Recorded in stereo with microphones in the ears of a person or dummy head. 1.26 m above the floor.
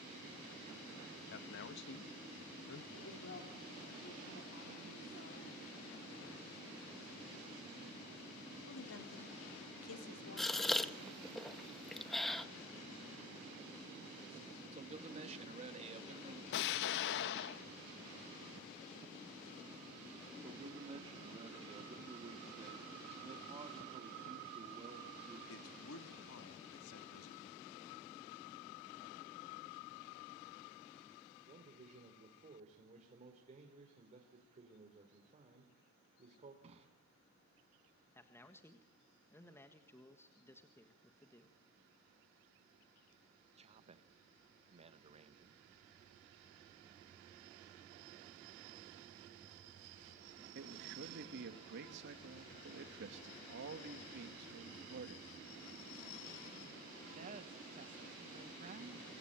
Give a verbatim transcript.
Half an hour, Steve? Good. So Gilgamesh and read a dangerous and vested prisoners of the time is called half an hour's heat, and then the magic jewels disappear with the dew. Chopping, man of the ranger. It would surely be a great psychological interest if all these beats were recorded. That is fascinating, right?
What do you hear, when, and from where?
1.3 s a man speaking: 60° left (ahead or behind), 1.2 m
2.9 s a woman speaking: 65° left (ahead or behind), 4 m
8.7 s a woman speaking: 85° left, 3 m
10.4 s a gasp: 5° left (ahead or behind), 1.2 m
14.7 s a man speaking: 35° right (ahead or behind), 1.7 m
16.5 s an explosion: 70° left (ahead or behind), 0.8 m
20.4 s a man speaking: 35° right (ahead or behind), 2 m
25.5 s a man speaking: 85° left, 2 m
31.5 s a man speaking: 35° right (ahead or behind), 3.5 m
36.6 s a drawer: 30° right (ahead or behind), 3.5 m
38.1 s a man speaking: 10° left (ahead or behind), 1.5 m
43.6 s a man speaking: 40° right (ahead or behind), 1.2 m
50.5 s a man speaking: 60° right (ahead or behind), 2 m
57.1 s a woman speaking: 45° right (ahead or behind), 1.5 m